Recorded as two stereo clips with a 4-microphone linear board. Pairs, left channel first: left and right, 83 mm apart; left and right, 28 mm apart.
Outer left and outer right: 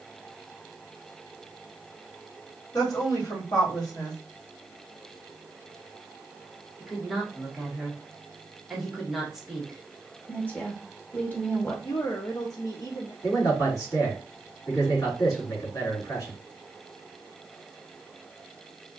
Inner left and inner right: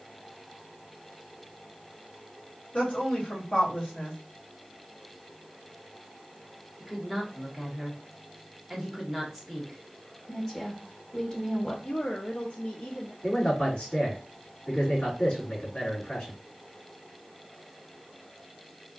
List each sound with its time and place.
2.7 s a woman speaking: 55° left (ahead or behind), 2 m
6.8 s a woman speaking: 5° right (ahead or behind), 1.4 m
10.3 s a woman speaking: 20° left (ahead or behind), 1.5 m
11.8 s a woman speaking: 45° left (ahead or behind), 0.6 m
13.2 s a man speaking: 50° left (ahead or behind), 2.5 m